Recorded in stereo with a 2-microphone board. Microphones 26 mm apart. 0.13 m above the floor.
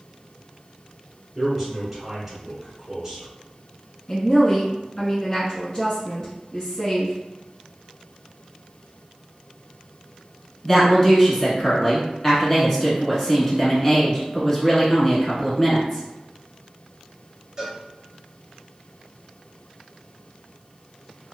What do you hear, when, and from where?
1.4 s a man speaking: 20° right (ahead or behind), 1.4 m
4.1 s a woman speaking: 20° left (ahead or behind), 1.1 m
10.6 s a woman speaking: 10° left (ahead or behind), 1.3 m
17.6 s a cowbell: 30° right (ahead or behind), 1.7 m